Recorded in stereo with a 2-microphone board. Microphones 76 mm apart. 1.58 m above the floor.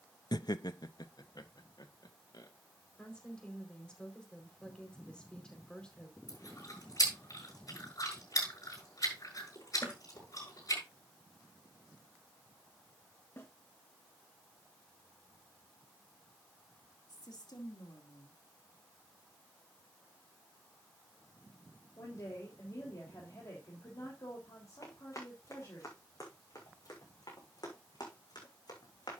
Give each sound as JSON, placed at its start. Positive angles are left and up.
{"t": 0.3, "sound": "laughter", "side_deg": 65, "distance_m": 0.6}
{"t": 3.0, "sound": "a woman speaking", "side_deg": 10, "distance_m": 4.5}
{"t": 6.3, "sound": "chewing", "side_deg": 50, "distance_m": 8.0}
{"t": 9.8, "sound": "a snare drum", "side_deg": -20, "distance_m": 3.0}
{"t": 13.4, "sound": "a snare drum", "side_deg": 30, "distance_m": 3.0}
{"t": 17.1, "sound": "a woman speaking", "side_deg": 65, "distance_m": 2.5}
{"t": 22.0, "sound": "a woman speaking", "side_deg": 45, "distance_m": 4.0}
{"t": 24.8, "sound": "running footsteps", "side_deg": 45, "distance_m": 7.0}